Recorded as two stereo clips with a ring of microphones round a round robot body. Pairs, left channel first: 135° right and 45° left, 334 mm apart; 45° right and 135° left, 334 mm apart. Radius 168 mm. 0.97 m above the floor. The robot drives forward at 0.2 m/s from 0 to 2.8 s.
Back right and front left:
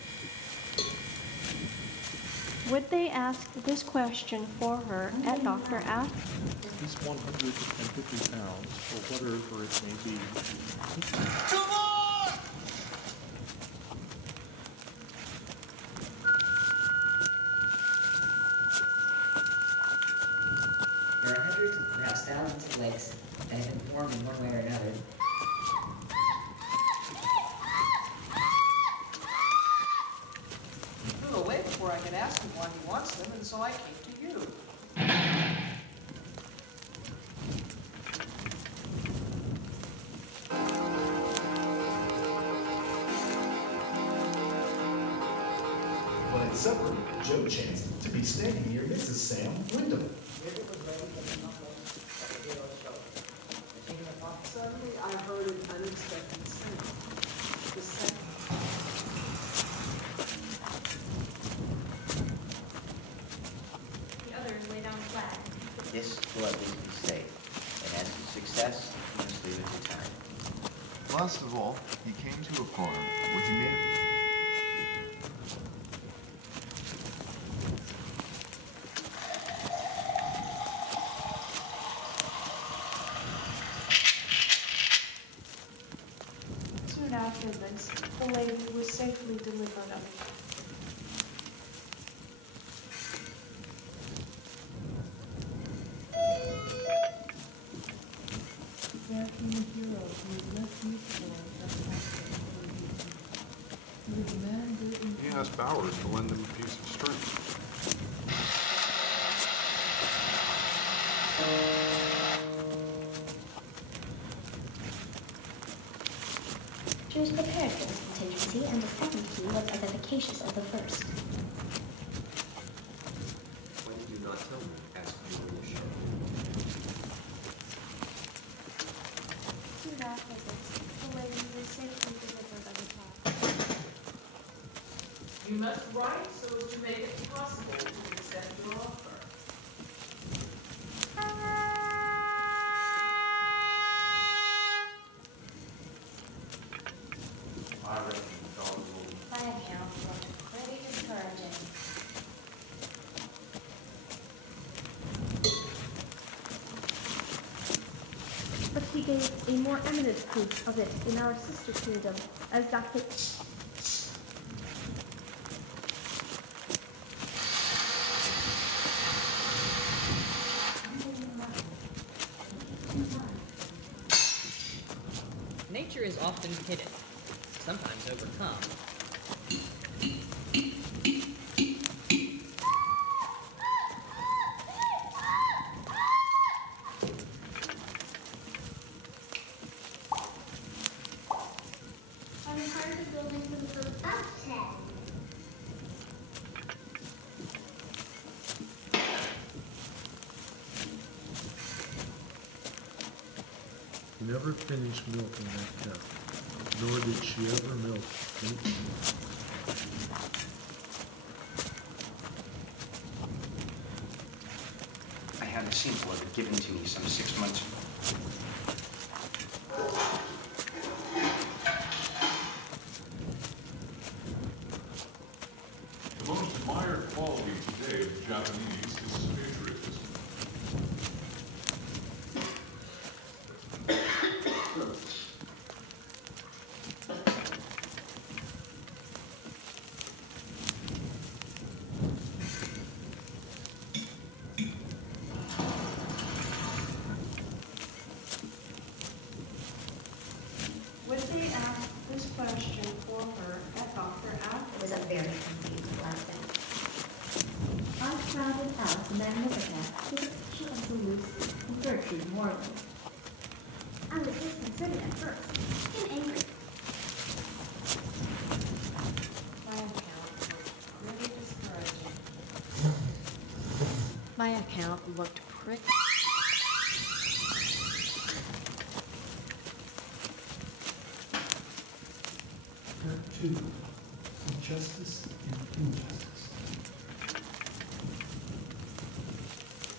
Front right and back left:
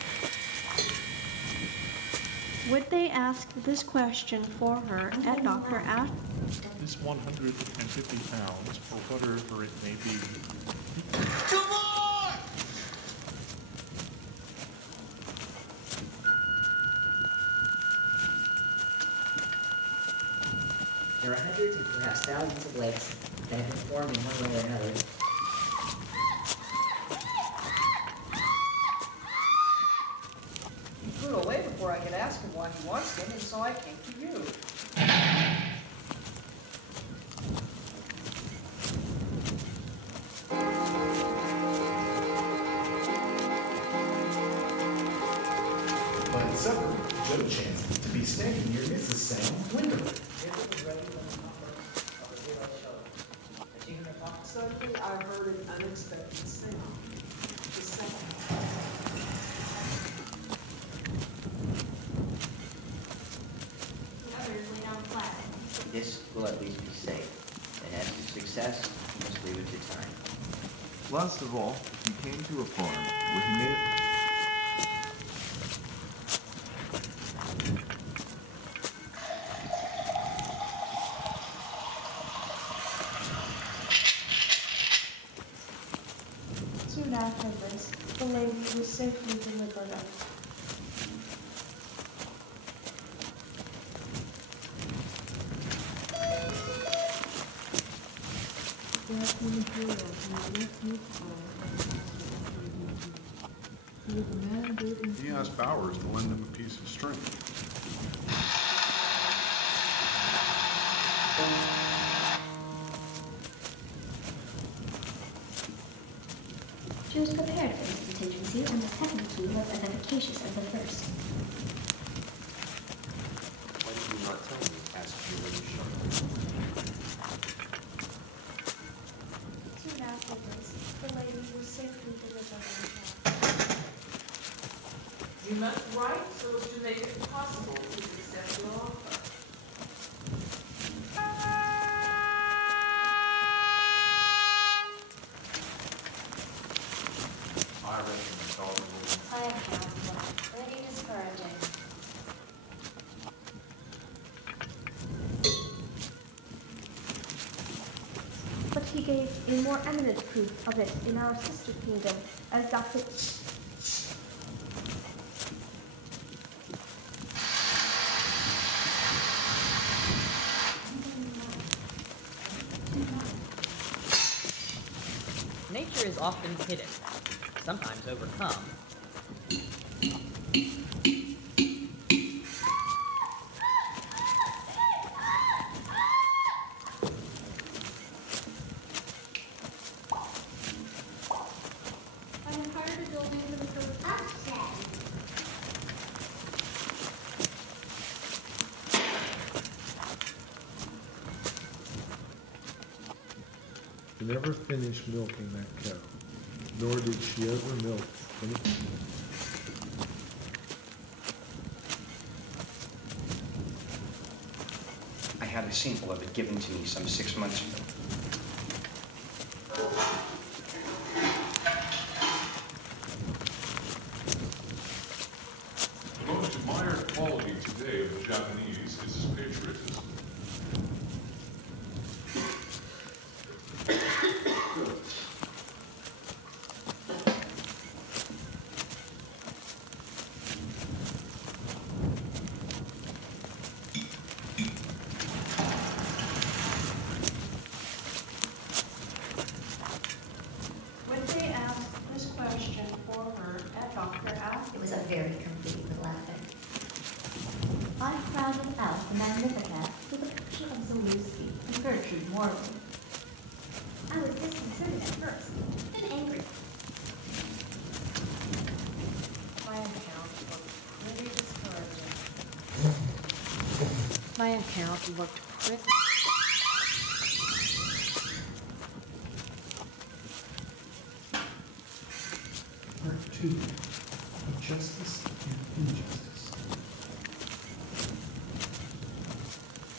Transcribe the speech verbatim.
Would they ask this question for her at Doctor Abbott? He's one hundred fifty pounds, or whatever it may be. Come on! There are hundreds, perhaps thousands of lakes that have been formed in one way or another. He flew away before I could ask him why he wants him, and so I came to you. But at supper, Joe chanced to be standing near Missus Sam Winderly. Suddenly I heard an unexpected sound. The second sound. The others lay down flat. This will at least be safe. And as to success, you must leave it to time. Last of all, he came to a farm where he made it. After this, the lady was safely delivered of. There came a hero who was less useful as a hospital. He was a man good in. He asked Bowers to lend him a piece of string. She was prepared for this contingency, and the second key was as efficacious as the first. Why did you not tell me? Asked Julie sharply. Soon after this, the lady was safely delivered of the house. You must write so as to make it possible to accept your offer. I reckon it's all the way. Plan counsel. Very discouraging. But he gave a more eminent proof of it in our sister kingdom as Doctor Nature is often hidden, sometimes overcome. Having hired a building for the purpose. She never finished milking that cow, nor did she ever milk anything. I had a sample of it given to me some six months ago. The most admired quality today of the Japanese is patriotism. Would they ask this question for her at Doctor Abbott? It was a very complete little outfit. I crowded out the Magnificat with a picture of Zaluski and Gertrude Morley. I was disconcerted at first, then angry. My account looked pretty discouraging. My account looked pretty... Part two of Justice and Injustice.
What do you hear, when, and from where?
0.8 s a cowbell: 165° left, 0.6 m; by 1.0 s 170° left, 0.6 m
2.6 s a woman speaking: 135° left, 0.5 m; by 6.1 s 140° left, 0.5 m
5.1 s a woman speaking: 150° left, 4.5 m
6.8 s a man speaking: 150° left, 0.8 m
11.1 s a shout: 75° left, 1.4 m
16.2 s a flute: 125° left, 2.5 m
21.2 s a man speaking: 75° left, 4.5 m
25.2 s a scream: 120° right, 2 m
31.0 s a man speaking: 130° right, 2.5 m
35.0 s a door slam: 130° left, 1.0 m
40.5 s a piano: 75° left, 3 m
46.3 s a man speaking: 130° right, 5 m
50.4 s a man speaking: 120° left, 5 m
54.4 s a woman speaking: 145° left, 3.5 m
58.2 s keys jangling: 80° left, 3.5 m
64.2 s a woman speaking: 120° right, 4.5 m
65.9 s a man speaking: 140° right, 2 m
71.1 s a man speaking: 50° left, 0.9 m
72.8 s a violin: 140° right, 7.5 m
79.1 s a running tap: 135° right, 4 m
83.9 s a rattle: 155° right, 0.8 m
86.9 s a woman speaking: 120° right, 2.0 m
90.2 s a drawer: 140° left, 1.9 m
96.1 s a doorbell: 75° left, 4 m
99.1 s a woman speaking: 95° right, 1.4 m
105.2 s a man speaking: 100° right, 0.8 m
108.3 s sawing: 75° right, 0.7 m
111.4 s a guitar: 145° right, 3.5 m
117.1 s a woman speaking: 105° right, 1.9 m
123.8 s a man speaking: 105° left, 2.5 m
129.8 s a woman speaking: 135° left, 2 m
133.2 s an explosion: 150° left, 0.8 m
135.4 s a woman speaking: 165° right, 4.5 m
141.2 s a trumpet: 35° right, 0.6 m
147.8 s a man speaking: 110° left, 5.5 m
149.3 s a woman speaking: 120° left, 7.5 m
155.4 s a cowbell: 80° left, 3 m
158.8 s a woman speaking: 175° left, 0.8 m
163.1 s cutlery clinking: 130° right, 6 m
167.3 s sawing: 120° left, 1.6 m
170.8 s a woman speaking: 175° right, 3 m
174.1 s breaking glass: 140° right, 2.5 m
175.7 s a man speaking: 35° left, 0.6 m
179.5 s tapping: 85° left, 2 m
182.6 s a scream: 75° left, 1.1 m
187.0 s a finger snap: 85° left, 0.9 m
190.1 s a pop: 165° right, 7 m
192.4 s a woman speaking: straight behind, 3.5 m
194.0 s a child speaking: 145° right, 5.5 m
198.9 s a gunshot: 140° right, 2 m
204.2 s a man speaking: 35° left, 1.0 m
208.7 s a snare drum: 135° left, 1.8 m
215.4 s a man speaking: 135° right, 1.9 m
219.7 s dishes clattering: 165° right, 4 m
226.2 s a man speaking: 125° left, 5.5 m
232.3 s a cough: 175° right, 2.5 m
237.3 s a snare drum: 155° right, 1.0 m
243.9 s tapping: 80° left, 2.5 m
245.3 s keys jangling: 150° left, 1.0 m
251.0 s a woman speaking: straight behind, 4 m
254.7 s a woman speaking: 160° right, 4 m
258.0 s a woman speaking: 155° left, 1.9 m
264.1 s a woman speaking: 140° left, 2 m
269.6 s a woman speaking: 90° left, 5 m
272.7 s a whoosh: 80° left, 0.8 m
274.4 s a woman speaking: straight behind, 0.6 m
275.9 s an alarm: 110° left, 3.5 m
281.3 s a pop: 150° right, 1.9 m
283.0 s a man speaking: 95° left, 5 m